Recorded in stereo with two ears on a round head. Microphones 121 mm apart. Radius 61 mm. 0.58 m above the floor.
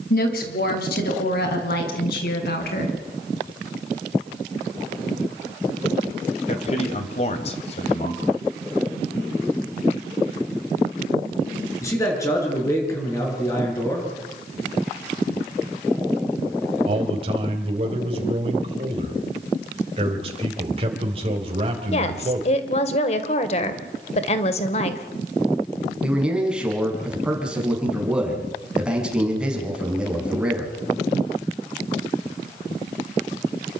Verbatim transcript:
Nooks warmed to the aura of light and cheer about her. "Have pity on Florence," said the monk. "You see that judge in the wig coming out of the iron door?" All the time, the weather was growing colder. Eric's people kept themselves wrapped in yes, their cloaks. Yes, it was really a corridor, but endless in length. We were nearing the shore for the purpose of looking for wood, the banks being invisible from the middle of the river.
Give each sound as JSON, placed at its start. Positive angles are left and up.
{"t": 0.1, "sound": "a woman speaking", "side_deg": 70, "distance_m": 4.5}
{"t": 6.5, "sound": "a man speaking", "side_deg": 45, "distance_m": 2.5}
{"t": 11.8, "sound": "a man speaking", "side_deg": 20, "distance_m": 7.0}
{"t": 16.9, "sound": "a man speaking", "side_deg": -40, "distance_m": 3.5}
{"t": 21.9, "sound": "a woman speaking", "side_deg": 50, "distance_m": 2.0}
{"t": 26.0, "sound": "a man speaking", "side_deg": -5, "distance_m": 4.5}